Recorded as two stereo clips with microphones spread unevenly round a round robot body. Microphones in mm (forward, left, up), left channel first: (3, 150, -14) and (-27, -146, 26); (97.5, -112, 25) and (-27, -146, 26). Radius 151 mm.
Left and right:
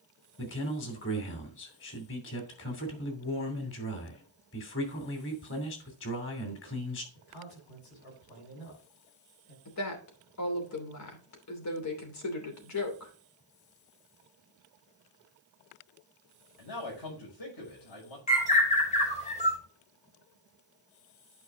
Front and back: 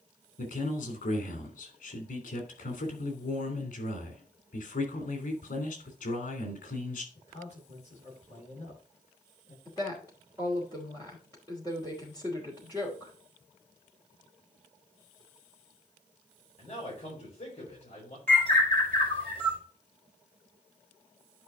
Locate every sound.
0.4 s a man speaking: 35° left, 3 m
7.2 s a man speaking: 75° left, 6 m
9.7 s a woman speaking: 115° left, 3 m
16.6 s a man speaking: 75° left, 5 m
18.3 s a bird: 150° left, 3 m